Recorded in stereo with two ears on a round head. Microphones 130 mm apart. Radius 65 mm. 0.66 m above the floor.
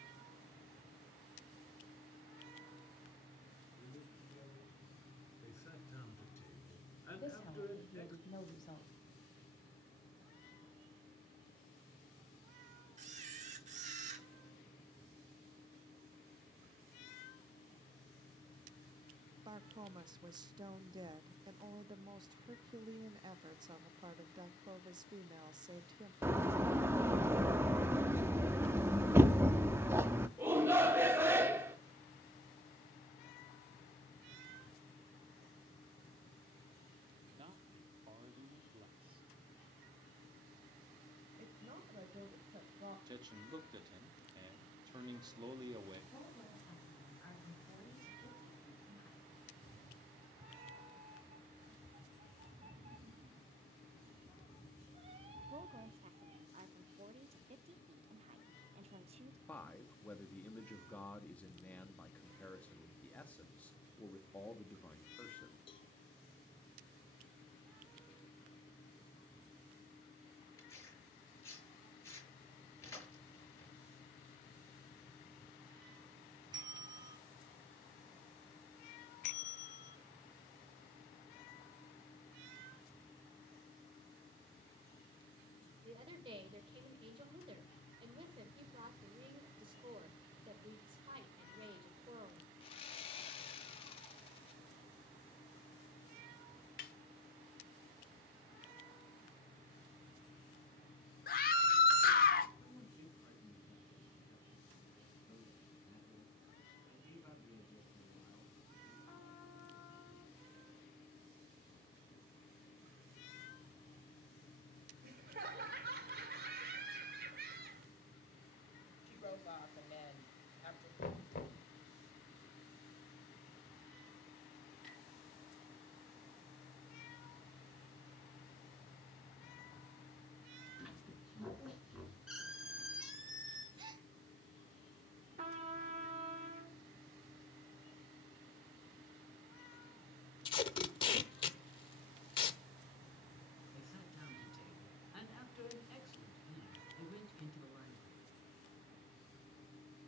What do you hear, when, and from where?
3.8 s a man speaking: 15° left (ahead or behind), 7 m
5.4 s a man speaking: 20° left (ahead or behind), 9 m
7.2 s a woman speaking: 30° left (ahead or behind), 3 m
13.0 s a camera shutter: 50° right (ahead or behind), 1.7 m
19.4 s a woman speaking: 30° right (ahead or behind), 0.5 m
26.2 s a door slam: 15° right (ahead or behind), 0.7 m
30.4 s a shout: 15° right (ahead or behind), 1.4 m
37.2 s a man speaking: 40° right (ahead or behind), 1.3 m
41.4 s a woman speaking: 40° right (ahead or behind), 3 m
43.1 s a man speaking: 30° right (ahead or behind), 1.4 m
46.1 s a woman speaking: 10° left (ahead or behind), 9 m
49.5 s a cat meowing: 40° right (ahead or behind), 2 m
55.5 s a woman speaking: 45° right (ahead or behind), 0.9 m
59.5 s a man speaking: 10° left (ahead or behind), 1.0 m
65.7 s a cowbell: 35° left (ahead or behind), 2.5 m
70.6 s tearing paper: 20° left (ahead or behind), 5.5 m
76.5 s a bell: 30° right (ahead or behind), 5 m
79.2 s a bell: 55° left (ahead or behind), 0.6 m
85.8 s a woman speaking: 35° right (ahead or behind), 3 m
92.6 s sawing: 40° left (ahead or behind), 1.1 m
96.8 s a snare drum: 70° left (ahead or behind), 2.0 m
101.3 s a scream: 70° left (ahead or behind), 1.6 m
102.6 s a man speaking: 20° left (ahead or behind), 7 m
109.1 s a trumpet: 10° left (ahead or behind), 8 m
115.0 s laughter: 70° right (ahead or behind), 2.5 m
119.1 s a woman speaking: 50° left (ahead or behind), 3.5 m
121.0 s knocking: 60° left (ahead or behind), 1.9 m
124.8 s tapping: 5° left (ahead or behind), 8.5 m
130.8 s a squeak: 5° right (ahead or behind), 6 m
133.8 s a gasp: 30° right (ahead or behind), 1.0 m
135.4 s a trumpet: 45° right (ahead or behind), 2.5 m
140.4 s tape being pulled: 35° left (ahead or behind), 0.9 m
143.7 s a man speaking: centre (ahead or behind), 7 m